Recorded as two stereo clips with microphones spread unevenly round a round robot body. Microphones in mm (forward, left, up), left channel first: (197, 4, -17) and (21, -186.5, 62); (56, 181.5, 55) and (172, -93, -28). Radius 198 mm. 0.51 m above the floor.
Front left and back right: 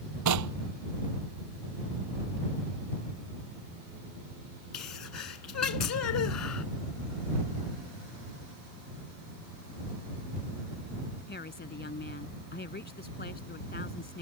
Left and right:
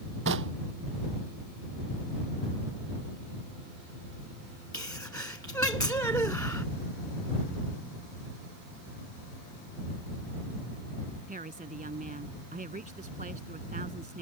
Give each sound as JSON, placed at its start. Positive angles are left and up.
{"t": 0.2, "sound": "knocking", "azimuth_deg": -130}
{"t": 4.7, "sound": "a sneeze", "azimuth_deg": 30}
{"t": 11.3, "sound": "a woman speaking", "azimuth_deg": -5}